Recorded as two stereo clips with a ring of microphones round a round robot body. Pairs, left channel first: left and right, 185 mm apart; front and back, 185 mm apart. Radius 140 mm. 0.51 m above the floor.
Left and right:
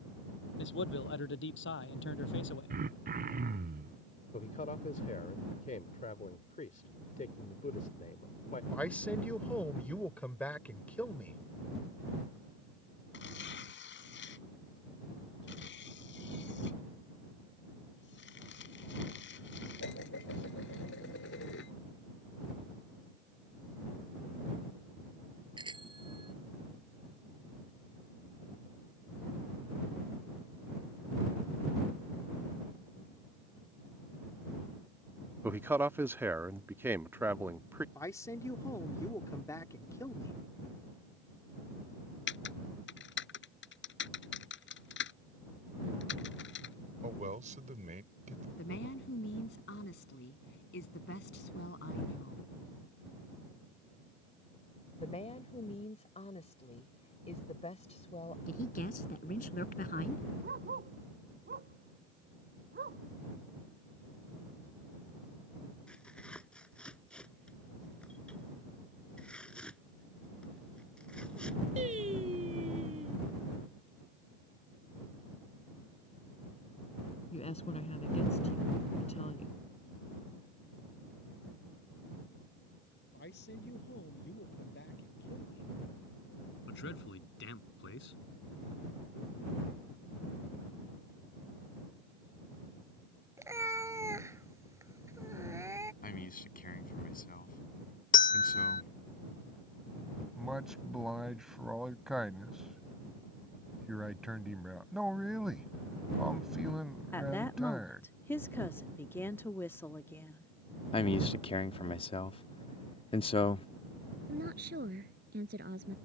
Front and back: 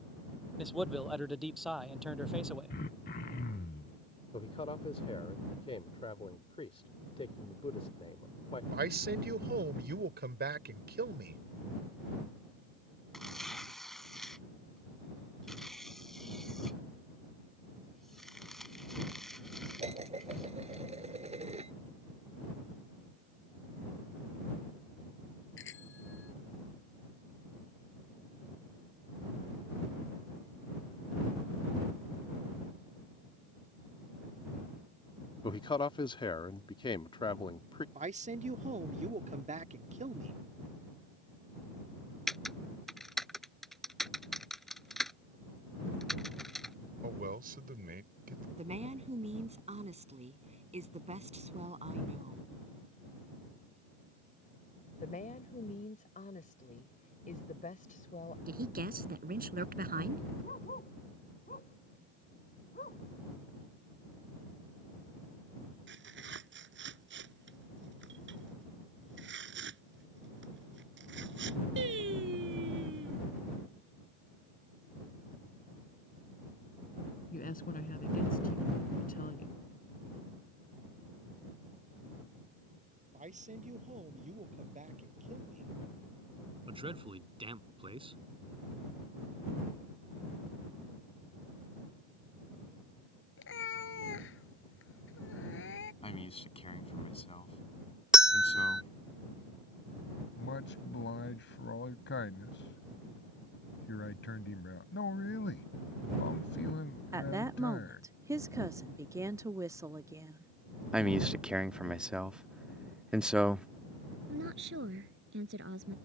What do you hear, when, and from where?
0.6 s a man speaking: 90° left; by 2.8 s 95° left
2.7 s throat clearing: 50° right
4.3 s a man speaking: 55° left
8.7 s a man speaking: 175° left
13.1 s tearing paper: 90° left
19.8 s dishes clattering: 130° left
25.6 s a bicycle bell: 30° right
35.4 s a man speaking: 25° right
38.0 s a man speaking: 160° left
42.3 s typing on a keyboard: 90° left
47.0 s a man speaking: 140° right
48.6 s a woman speaking: 130° left
55.0 s a woman speaking: 40° left
58.5 s a woman speaking: 145° left
60.4 s a dog barking: 65° right
65.9 s tearing paper: 175° left
71.8 s singing: 155° right
77.3 s a woman speaking: 35° left
83.1 s a man speaking: 135° left
86.7 s a man speaking: 120° left
93.4 s a cat meowing: 15° right
96.0 s a man speaking: 55° left
98.1 s a bell: 95° left
100.4 s a man speaking: 5° right
107.1 s a woman speaking: 145° left
110.9 s a man speaking: 100° left
114.3 s a woman speaking: 140° right